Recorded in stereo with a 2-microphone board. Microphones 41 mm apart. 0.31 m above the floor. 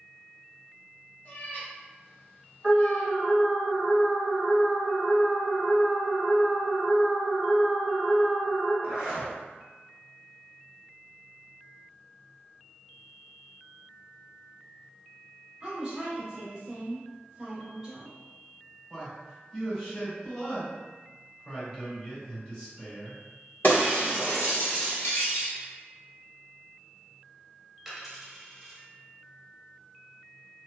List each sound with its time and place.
1.2 s a cat meowing: 45° left (ahead or behind), 1.1 m; by 3.2 s 25° left (ahead or behind), 0.5 m
2.6 s an alarm: 10° right (ahead or behind), 1.3 m
8.8 s a zipper: 25° right (ahead or behind), 1.1 m
15.6 s a woman speaking: 20° right (ahead or behind), 1.0 m
18.9 s a man speaking: 10° left (ahead or behind), 1.5 m
23.6 s breaking glass: 50° left (ahead or behind), 1.2 m
27.9 s a dropped coin: 5° right (ahead or behind), 1.5 m